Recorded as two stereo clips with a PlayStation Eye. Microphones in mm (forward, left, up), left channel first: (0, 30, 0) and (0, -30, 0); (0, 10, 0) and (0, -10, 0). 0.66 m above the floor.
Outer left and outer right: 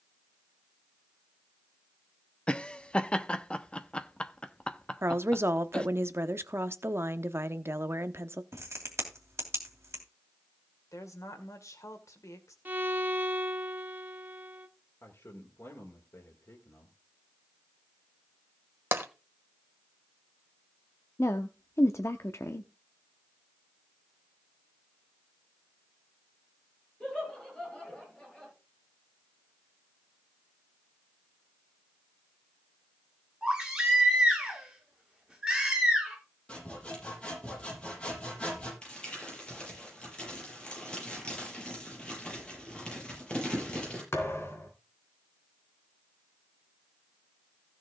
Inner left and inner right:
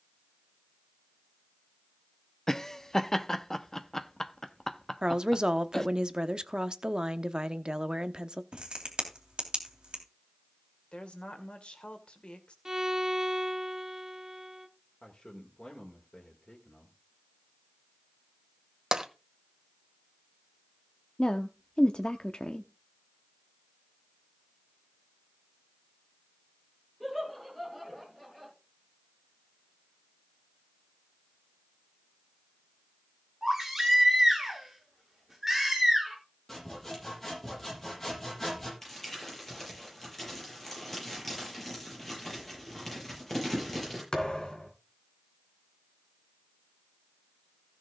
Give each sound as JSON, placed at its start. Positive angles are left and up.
{"t": 2.5, "sound": "laughter", "side_deg": 20, "distance_m": 0.5}
{"t": 5.0, "sound": "a woman speaking", "side_deg": -45, "distance_m": 0.8}
{"t": 8.5, "sound": "a crack", "side_deg": -45, "distance_m": 3.0}
{"t": 10.9, "sound": "a woman speaking", "side_deg": 65, "distance_m": 2.0}
{"t": 12.7, "sound": "a violin", "side_deg": -30, "distance_m": 0.9}
{"t": 15.0, "sound": "a man speaking", "side_deg": 55, "distance_m": 2.5}
{"t": 18.9, "sound": "tapping", "side_deg": -35, "distance_m": 1.3}
{"t": 21.2, "sound": "a woman speaking", "side_deg": 50, "distance_m": 0.8}
{"t": 27.0, "sound": "laughter", "side_deg": 10, "distance_m": 9.5}
{"t": 33.4, "sound": "a baby crying", "side_deg": -10, "distance_m": 8.0}
{"t": 36.5, "sound": "sawing", "side_deg": 15, "distance_m": 7.0}
{"t": 38.8, "sound": "crumpling", "side_deg": 15, "distance_m": 7.5}
{"t": 44.1, "sound": "a thud", "side_deg": 40, "distance_m": 3.5}